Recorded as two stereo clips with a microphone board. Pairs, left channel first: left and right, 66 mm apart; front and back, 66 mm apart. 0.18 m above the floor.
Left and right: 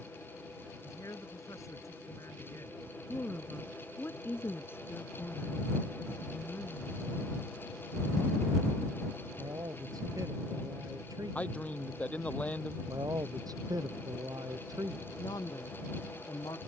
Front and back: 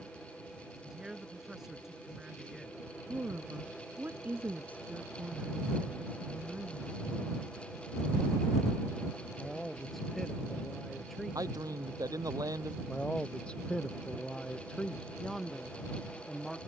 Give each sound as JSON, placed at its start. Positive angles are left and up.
{"t": 0.8, "sound": "a man speaking", "azimuth_deg": 100}
{"t": 3.1, "sound": "a woman speaking", "azimuth_deg": 130}
{"t": 9.4, "sound": "a man speaking", "azimuth_deg": -85}
{"t": 11.3, "sound": "a man speaking", "azimuth_deg": 160}
{"t": 12.9, "sound": "a man speaking", "azimuth_deg": -70}
{"t": 15.2, "sound": "a man speaking", "azimuth_deg": 85}